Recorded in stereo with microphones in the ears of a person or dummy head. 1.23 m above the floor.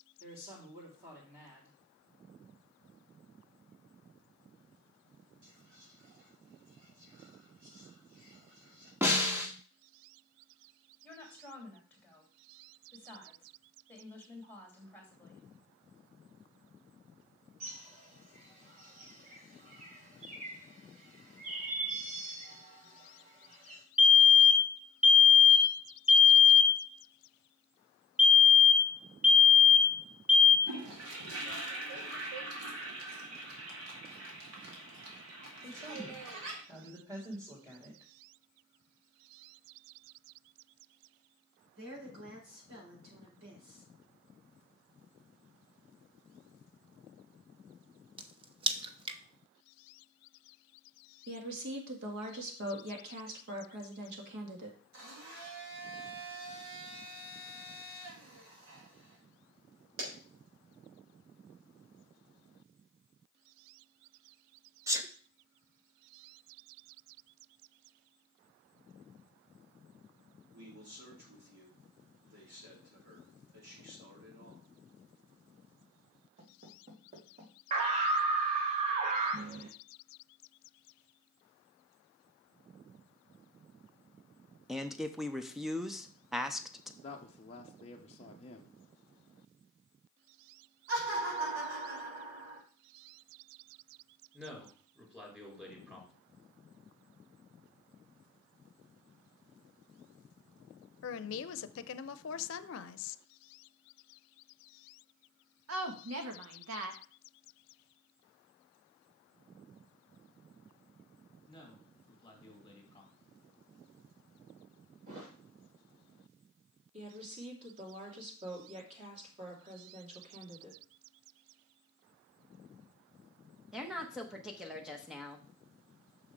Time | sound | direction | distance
0.2 | a man speaking | 25° right (ahead or behind) | 2.5 m
5.4 | whispering | 65° right (ahead or behind) | 3.5 m
9.0 | a snare drum | 15° right (ahead or behind) | 1.4 m
11.0 | a woman speaking | 10° left (ahead or behind) | 2.5 m
17.6 | a bird | 45° right (ahead or behind) | 2.5 m
24.0 | a fire alarm | 5° right (ahead or behind) | 1.0 m
30.7 | a toilet flushing | 80° right | 2.5 m
35.6 | a woman speaking | 20° right (ahead or behind) | 2.5 m
41.8 | a woman speaking | 85° right | 5 m
48.2 | a crack | 30° right (ahead or behind) | 0.8 m
51.3 | a woman speaking | 65° right (ahead or behind) | 1.8 m
54.9 | a blender | 70° right (ahead or behind) | 2.5 m
60.0 | a clap | 80° right | 4 m
64.9 | a sneeze | 15° right (ahead or behind) | 0.6 m
70.5 | a man speaking | 60° right (ahead or behind) | 3.5 m
76.4 | footsteps | 50° right (ahead or behind) | 4 m
77.7 | a scream | 40° right (ahead or behind) | 1.2 m
84.7 | a man speaking | centre (ahead or behind) | 0.6 m
87.0 | a woman speaking | 30° left (ahead or behind) | 0.7 m
90.9 | laughter | 80° right | 4 m
94.3 | a man speaking | 5° right (ahead or behind) | 3 m
101.0 | a woman speaking | 70° left (ahead or behind) | 0.6 m
105.7 | a woman speaking | 80° right | 1.6 m
111.5 | a man speaking | 25° left (ahead or behind) | 2.5 m
115.1 | a thud | 50° right (ahead or behind) | 3 m
116.9 | a woman speaking | 35° right (ahead or behind) | 2.5 m
123.7 | a woman speaking | 5° right (ahead or behind) | 0.9 m